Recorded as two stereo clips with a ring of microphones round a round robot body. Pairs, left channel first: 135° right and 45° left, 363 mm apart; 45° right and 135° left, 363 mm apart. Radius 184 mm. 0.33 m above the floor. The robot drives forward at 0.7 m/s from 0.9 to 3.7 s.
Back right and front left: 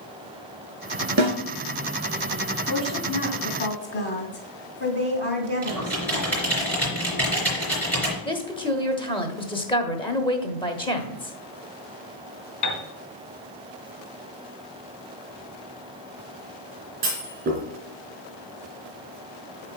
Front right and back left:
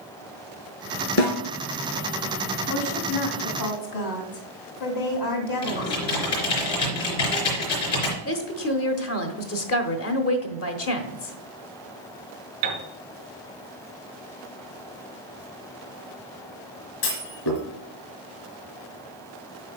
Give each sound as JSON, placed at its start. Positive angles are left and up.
{"t": 1.2, "sound": "a snare drum", "azimuth_deg": 5, "distance_m": 1.2}
{"t": 2.7, "sound": "a woman speaking", "azimuth_deg": -60, "distance_m": 2.5}
{"t": 5.6, "sound": "typing on a keyboard", "azimuth_deg": -50, "distance_m": 3.5}
{"t": 8.2, "sound": "a woman speaking", "azimuth_deg": -65, "distance_m": 1.1}
{"t": 12.6, "sound": "a piano", "azimuth_deg": 160, "distance_m": 1.8}
{"t": 17.0, "sound": "a clunk", "azimuth_deg": -20, "distance_m": 3.0}